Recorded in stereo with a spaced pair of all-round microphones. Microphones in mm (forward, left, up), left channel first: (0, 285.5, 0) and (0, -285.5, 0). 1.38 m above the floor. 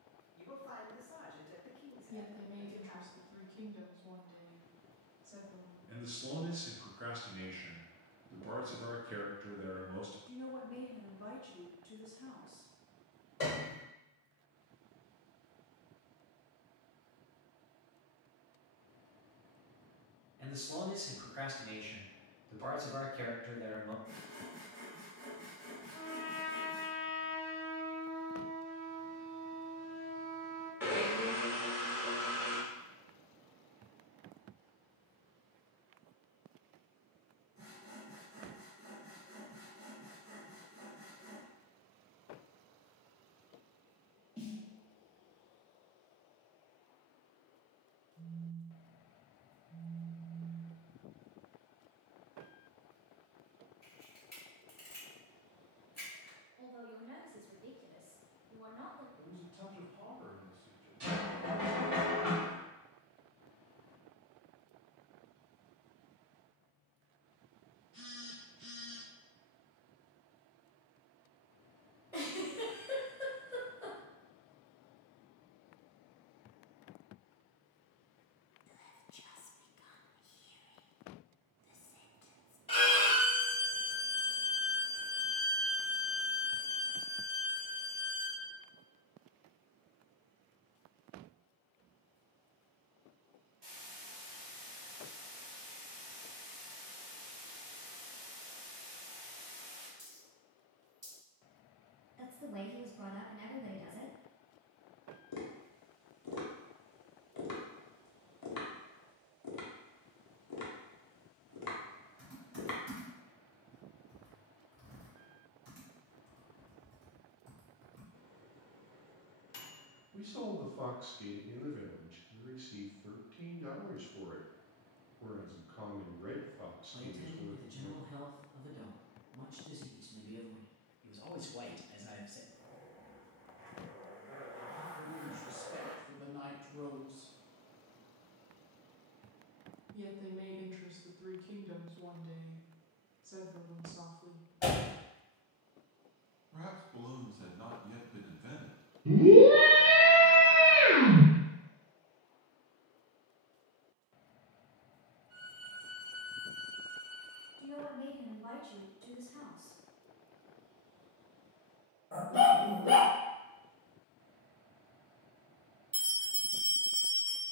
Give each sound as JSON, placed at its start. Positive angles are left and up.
{"t": 0.3, "sound": "a man speaking", "side_deg": 35, "distance_m": 0.6}
{"t": 2.1, "sound": "a woman speaking", "side_deg": -60, "distance_m": 1.1}
{"t": 5.9, "sound": "a man speaking", "side_deg": -25, "distance_m": 0.6}
{"t": 10.3, "sound": "a woman speaking", "side_deg": 25, "distance_m": 0.7}
{"t": 13.4, "sound": "a piano", "side_deg": 65, "distance_m": 0.8}
{"t": 20.4, "sound": "a man speaking", "side_deg": -55, "distance_m": 1.1}
{"t": 24.0, "sound": "sawing", "side_deg": -35, "distance_m": 1.1}
{"t": 25.9, "sound": "a trumpet", "side_deg": 10, "distance_m": 0.6}
{"t": 30.8, "sound": "a blender", "side_deg": -5, "distance_m": 0.7}
{"t": 37.5, "sound": "sawing", "side_deg": -30, "distance_m": 1.2}
{"t": 44.4, "sound": "a snare drum", "side_deg": 0, "distance_m": 0.8}
{"t": 48.2, "sound": "a phone buzzing", "side_deg": 10, "distance_m": 0.5}
{"t": 53.8, "sound": "a camera shutter", "side_deg": 15, "distance_m": 1.1}
{"t": 56.6, "sound": "a man speaking", "side_deg": -75, "distance_m": 1.1}
{"t": 59.2, "sound": "a man speaking", "side_deg": -10, "distance_m": 0.7}
{"t": 61.0, "sound": "knocking", "side_deg": -60, "distance_m": 1.1}
{"t": 67.9, "sound": "a phone buzzing", "side_deg": -55, "distance_m": 1.4}
{"t": 72.1, "sound": "a giggle", "side_deg": -5, "distance_m": 1.3}
{"t": 78.7, "sound": "whispering", "side_deg": 70, "distance_m": 0.5}
{"t": 82.7, "sound": "a violin", "side_deg": 10, "distance_m": 0.7}
{"t": 93.6, "sound": "a hiss", "side_deg": -45, "distance_m": 0.9}
{"t": 100.0, "sound": "a dropped coin", "side_deg": -50, "distance_m": 1.5}
{"t": 102.2, "sound": "a woman speaking", "side_deg": -65, "distance_m": 1.4}
{"t": 105.3, "sound": "tapping", "side_deg": 40, "distance_m": 0.5}
{"t": 112.2, "sound": "typing on a keyboard", "side_deg": -40, "distance_m": 1.0}
{"t": 118.1, "sound": "a microwave", "side_deg": 65, "distance_m": 0.5}
{"t": 120.1, "sound": "a man speaking", "side_deg": -75, "distance_m": 0.9}
{"t": 126.9, "sound": "a man speaking", "side_deg": -35, "distance_m": 1.0}
{"t": 131.0, "sound": "a man speaking", "side_deg": 55, "distance_m": 0.7}
{"t": 132.5, "sound": "a zipper", "side_deg": 0, "distance_m": 1.0}
{"t": 134.9, "sound": "a woman speaking", "side_deg": -10, "distance_m": 0.8}
{"t": 139.9, "sound": "a woman speaking", "side_deg": -20, "distance_m": 0.7}
{"t": 144.6, "sound": "a door slam", "side_deg": 55, "distance_m": 0.8}
{"t": 146.5, "sound": "a man speaking", "side_deg": -40, "distance_m": 0.5}
{"t": 149.1, "sound": "a scream", "side_deg": -30, "distance_m": 0.8}
{"t": 155.3, "sound": "a violin", "side_deg": -20, "distance_m": 1.1}
{"t": 157.6, "sound": "a woman speaking", "side_deg": -75, "distance_m": 1.3}
{"t": 162.1, "sound": "a dog barking", "side_deg": 20, "distance_m": 0.9}
{"t": 165.9, "sound": "a bell", "side_deg": -75, "distance_m": 1.3}